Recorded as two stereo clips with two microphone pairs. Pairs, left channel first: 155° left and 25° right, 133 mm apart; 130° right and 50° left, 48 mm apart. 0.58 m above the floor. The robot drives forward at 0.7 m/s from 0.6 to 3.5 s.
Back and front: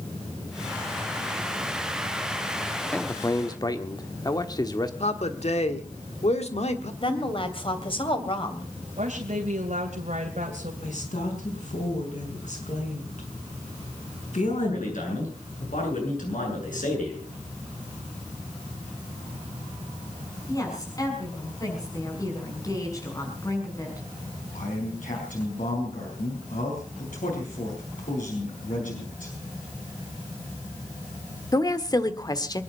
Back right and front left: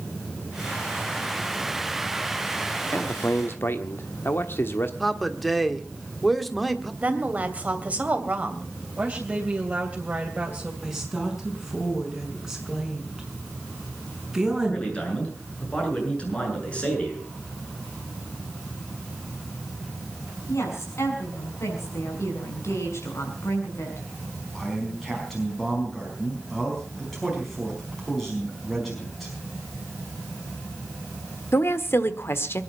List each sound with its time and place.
2.9 s a man speaking: 125° right, 0.8 m; by 4.9 s 150° right, 1.0 m
5.0 s a man speaking: 145° left, 1.5 m
7.0 s a woman speaking: 110° left, 2.5 m
9.0 s a woman speaking: 5° right, 3 m
10.8 s a woman speaking: 135° left, 6 m
14.7 s a man speaking: 165° left, 9 m
20.5 s a woman speaking: 140° right, 7 m
24.6 s a man speaking: 145° left, 4.5 m
31.5 s a woman speaking: 145° right, 1.5 m